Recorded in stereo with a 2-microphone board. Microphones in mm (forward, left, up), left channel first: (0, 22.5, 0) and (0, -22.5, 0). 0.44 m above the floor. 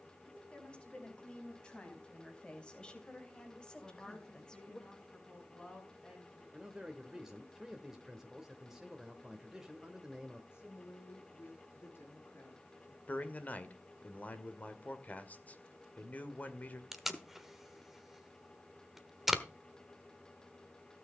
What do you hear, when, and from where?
0.2 s a woman speaking: 25° left (ahead or behind), 4 m; by 4.8 s 15° left (ahead or behind), 1.9 m
3.8 s a woman speaking: 25° left (ahead or behind), 3 m
6.5 s a man speaking: 10° right (ahead or behind), 1.3 m
10.5 s a woman speaking: 60° left (ahead or behind), 6.5 m
13.1 s a man speaking: 35° left (ahead or behind), 1.6 m
16.9 s tape being pulled: 5° right (ahead or behind), 1.2 m